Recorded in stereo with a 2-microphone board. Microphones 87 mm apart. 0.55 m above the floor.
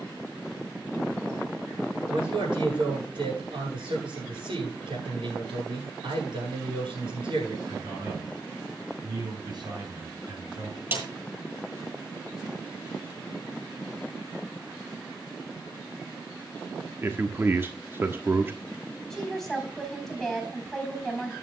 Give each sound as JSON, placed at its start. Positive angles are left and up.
{"t": 2.1, "sound": "a man speaking", "side_deg": -70, "distance_m": 10.0}
{"t": 7.7, "sound": "a man speaking", "side_deg": -55, "distance_m": 7.5}
{"t": 10.9, "sound": "a snare drum", "side_deg": -25, "distance_m": 9.0}
{"t": 17.0, "sound": "a man speaking", "side_deg": -25, "distance_m": 1.2}
{"t": 19.1, "sound": "a woman speaking", "side_deg": -5, "distance_m": 4.0}